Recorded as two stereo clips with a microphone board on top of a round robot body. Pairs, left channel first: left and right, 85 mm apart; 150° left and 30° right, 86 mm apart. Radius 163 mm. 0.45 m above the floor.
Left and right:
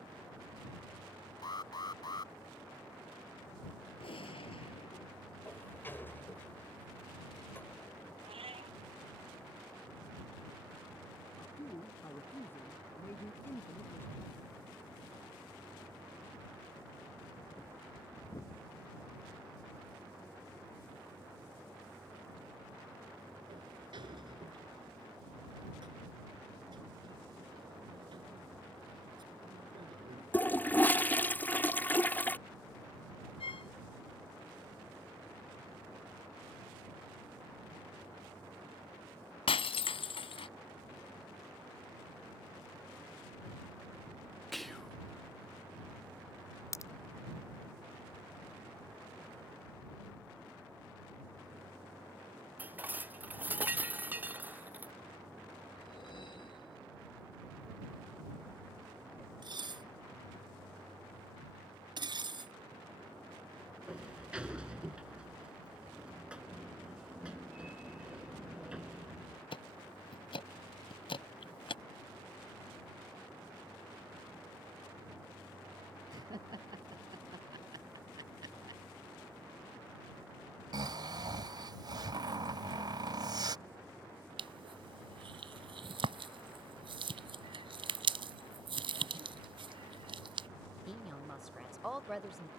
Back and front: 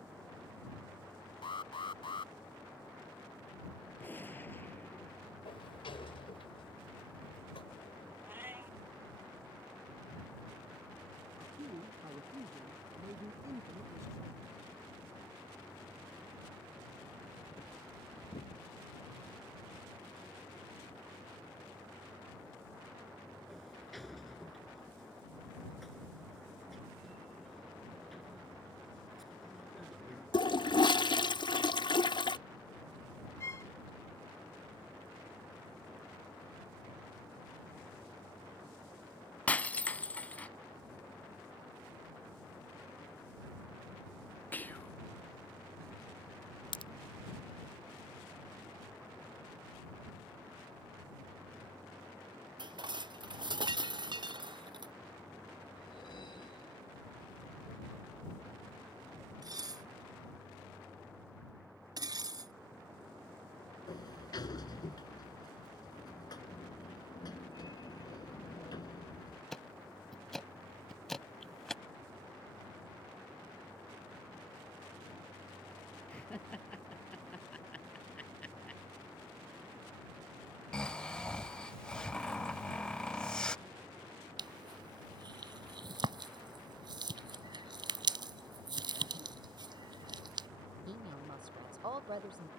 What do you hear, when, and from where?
1.4 s an alarm: 130° left
4.0 s a gunshot: 80° left
5.5 s a sliding door: 155° left
8.2 s a cat meowing: 95° right
11.4 s a man speaking: 25° left
17.4 s breathing: 145° left
23.5 s a sliding door: 120° right
30.3 s a toilet flushing: 155° left
33.4 s a violin: 90° left
39.5 s breaking glass: 75° left
44.5 s whispering: 175° left
46.7 s a crack: 140° left
52.6 s dishes clattering: 25° right
55.8 s a whoosh: 120° left
59.4 s dishes clattering: 65° right
63.9 s a sliding door: 170° right
69.5 s ticking: 65° left
76.1 s laughter: 135° right
80.7 s snoring: 130° right
84.4 s crushing: 65° right
90.9 s a woman speaking: 5° right